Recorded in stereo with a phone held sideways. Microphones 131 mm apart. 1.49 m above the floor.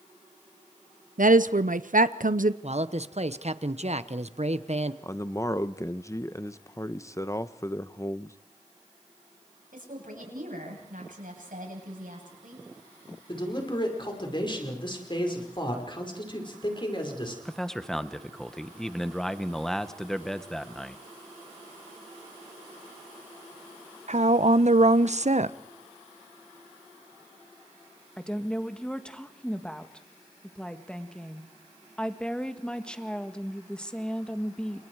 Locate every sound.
1.2 s a woman speaking: 80° right, 0.7 m
2.6 s a man speaking: 55° right (ahead or behind), 1.0 m
5.0 s a man speaking: 25° left (ahead or behind), 0.9 m
9.7 s a woman speaking: 90° right, 8.5 m
13.3 s a man speaking: 35° left (ahead or behind), 5 m
17.4 s a man speaking: 5° left (ahead or behind), 1.0 m
24.1 s a woman speaking: 55° right (ahead or behind), 0.7 m
28.2 s a woman speaking: 10° left (ahead or behind), 1.6 m